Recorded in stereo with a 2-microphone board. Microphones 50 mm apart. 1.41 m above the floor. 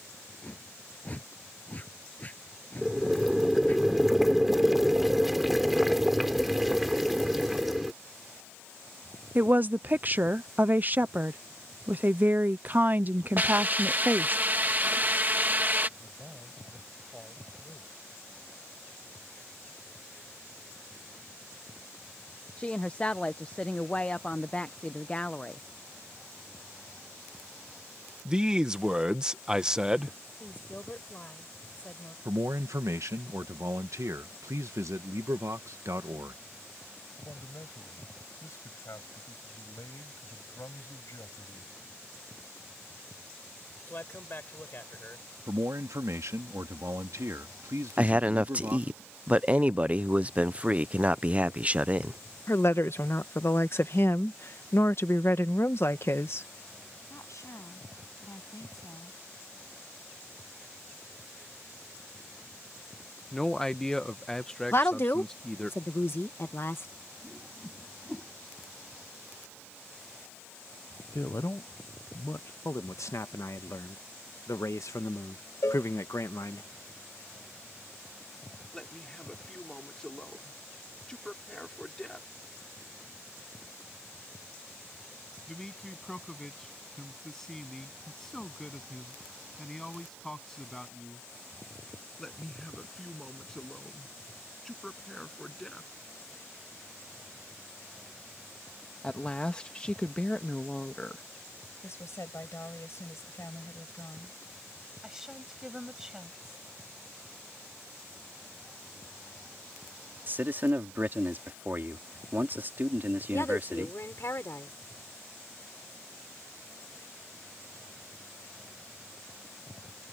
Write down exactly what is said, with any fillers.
It was the picture of a shepherd with a very kind and compassionate face. She and her satellites are sitting away up on the back seat of the gallery. These words, I said. Please, Gilbert Blythe, said no. For more information or to volunteer, please visit LibriVox dot org. Fundamentally, this catastrophe is laid to the drums of jeopardy. So I've come back to look after her. For more information or to volunteer, please visit I had enough LibriVox. To eat, but anybody who has been free cannot be happy shut in. Her letters were not for the likes of him, nor to be read in rooms like his. Not sure, but I think so. No idea of abstract That'll substance do, either, said the Woozy at last. Still, I don't much. Told him what Snap and I had learned. The rays from the moon, proving that Grantline. Let me have a few moments alone to prepare for death. Dmitri Prokofiev comes to see me. It's so good of him, and he always talks about you. Let me have a few moments alone to prepare for death. At last, she could bear it no longer. This was said by Dolly as soon as the family had withdrawn. I shan't give him a chance. A citizen of Britain is before you. Once a student in this yeah, university. We're in paradise.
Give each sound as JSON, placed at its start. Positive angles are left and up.
{"t": 0.4, "sound": "a whoosh", "side_deg": 35}
{"t": 2.8, "sound": "boiling", "side_deg": -5}
{"t": 9.3, "sound": "a woman speaking", "side_deg": -35}
{"t": 13.4, "sound": "a hiss", "side_deg": -40}
{"t": 16.0, "sound": "a man speaking", "side_deg": 15}
{"t": 22.6, "sound": "a woman speaking", "side_deg": 25}
{"t": 28.2, "sound": "a man speaking", "side_deg": -15}
{"t": 30.4, "sound": "a woman speaking", "side_deg": 35}
{"t": 32.2, "sound": "a man speaking", "side_deg": -80}
{"t": 37.2, "sound": "a man speaking", "side_deg": 80}
{"t": 43.9, "sound": "a man speaking", "side_deg": 45}
{"t": 45.5, "sound": "a man speaking", "side_deg": -80}
{"t": 48.0, "sound": "a man speaking", "side_deg": -25}
{"t": 52.5, "sound": "a woman speaking", "side_deg": 55}
{"t": 57.1, "sound": "a woman speaking", "side_deg": 80}
{"t": 63.3, "sound": "a man speaking", "side_deg": 10}
{"t": 64.7, "sound": "a woman speaking", "side_deg": 50}
{"t": 67.2, "sound": "a whoosh", "side_deg": -5}
{"t": 71.1, "sound": "a man speaking", "side_deg": 70}
{"t": 72.7, "sound": "a man speaking", "side_deg": 75}
{"t": 75.6, "sound": "a cowbell", "side_deg": 85}
{"t": 78.7, "sound": "a man speaking", "side_deg": 15}
{"t": 85.5, "sound": "a man speaking", "side_deg": 10}
{"t": 92.2, "sound": "a man speaking", "side_deg": 10}
{"t": 99.0, "sound": "a woman speaking", "side_deg": 20}
{"t": 101.8, "sound": "a woman speaking", "side_deg": 65}
{"t": 105.0, "sound": "a woman speaking", "side_deg": -10}
{"t": 110.3, "sound": "a man speaking", "side_deg": -40}
{"t": 113.3, "sound": "a woman speaking", "side_deg": 60}